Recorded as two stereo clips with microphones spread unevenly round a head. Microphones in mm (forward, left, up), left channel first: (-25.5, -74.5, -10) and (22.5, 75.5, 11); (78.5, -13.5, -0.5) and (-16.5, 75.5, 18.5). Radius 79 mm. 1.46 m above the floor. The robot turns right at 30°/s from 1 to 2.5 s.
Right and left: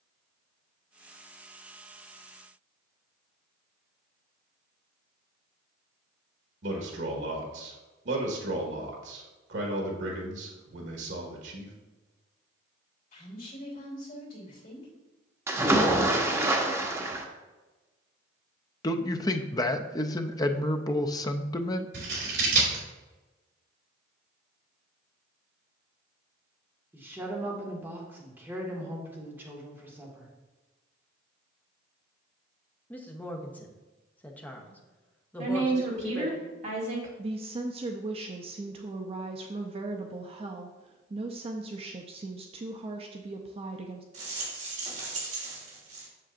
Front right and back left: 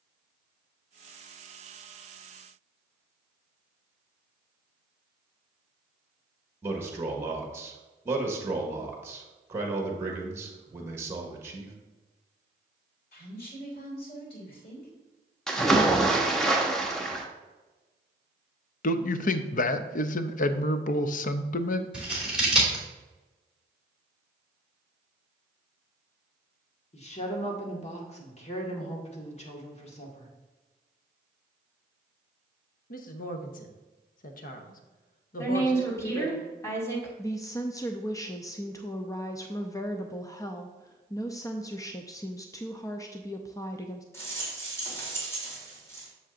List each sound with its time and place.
6.6 s a man speaking: 65° left, 1.5 m
13.1 s a woman speaking: 70° right, 3 m
15.5 s a splash: 60° left, 0.9 m
18.8 s a man speaking: 45° right, 0.5 m
21.9 s scissors: 55° left, 3 m
26.9 s a woman speaking: 10° right, 1.7 m
32.9 s a woman speaking: 25° right, 0.9 m
35.4 s a woman speaking: 25° left, 2.5 m
37.2 s a woman speaking: 15° left, 0.5 m
44.1 s a rattle: 25° left, 3 m